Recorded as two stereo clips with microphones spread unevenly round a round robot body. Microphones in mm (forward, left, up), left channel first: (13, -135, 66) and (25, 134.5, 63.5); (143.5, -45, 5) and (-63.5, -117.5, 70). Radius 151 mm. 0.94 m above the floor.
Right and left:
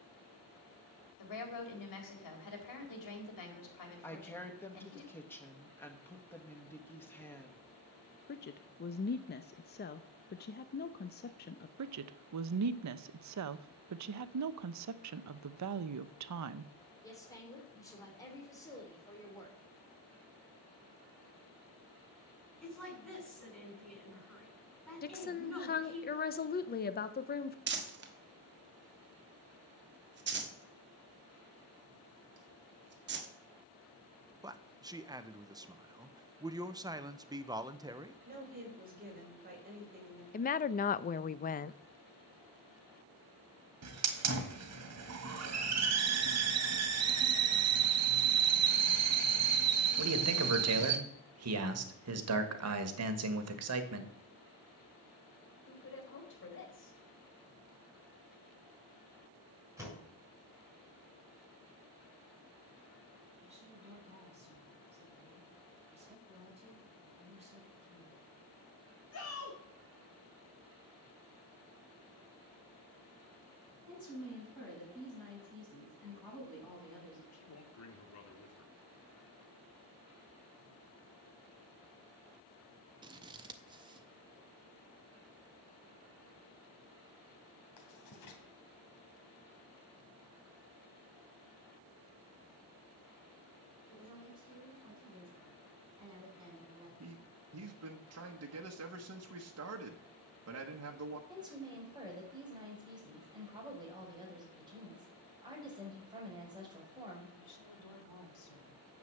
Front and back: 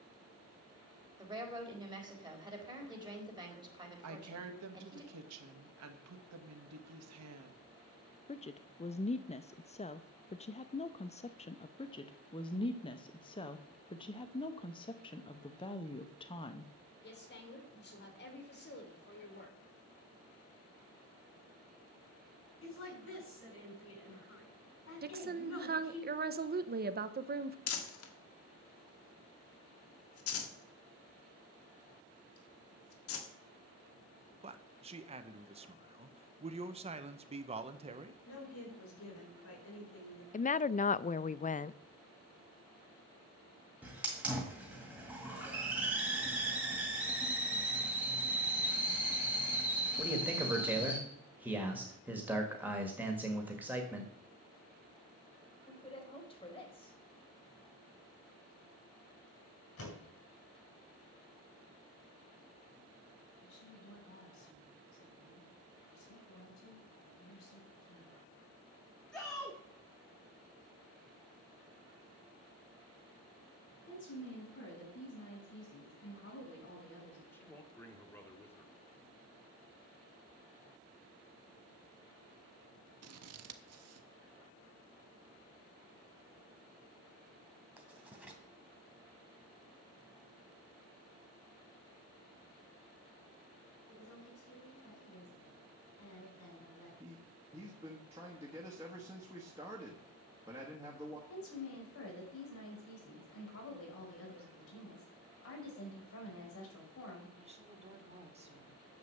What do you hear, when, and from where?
1.2 s a woman speaking: 90° right, 4 m
4.0 s a woman speaking: 175° right, 1.5 m
8.3 s a woman speaking: 40° right, 0.7 m
11.8 s a woman speaking: 80° left, 0.7 m
17.0 s a woman speaking: 15° right, 4 m
22.6 s a woman speaking: 5° right, 8 m
25.0 s a woman speaking: 115° right, 1.0 m
27.7 s crumpling: 35° left, 1.5 m
34.4 s a man speaking: 135° left, 0.8 m
38.2 s a woman speaking: 30° left, 5 m
40.3 s a woman speaking: 30° right, 0.5 m
43.8 s a hiss: 105° left, 1.7 m
50.0 s a man speaking: 110° left, 1.6 m
55.7 s a woman speaking: 45° right, 4 m
59.8 s a door slam: 5° left, 7 m
63.4 s a woman speaking: 20° left, 6 m
69.1 s a shout: 65° right, 3 m
73.9 s a woman speaking: 10° right, 7 m
77.3 s a man speaking: 60° right, 2.5 m
83.0 s scissors: 160° left, 0.5 m
87.8 s writing: 80° right, 2.5 m
93.9 s a woman speaking: 15° left, 6.5 m
97.0 s a man speaking: 110° left, 1.2 m
101.3 s a woman speaking: 15° left, 5 m
107.4 s a woman speaking: 95° right, 3 m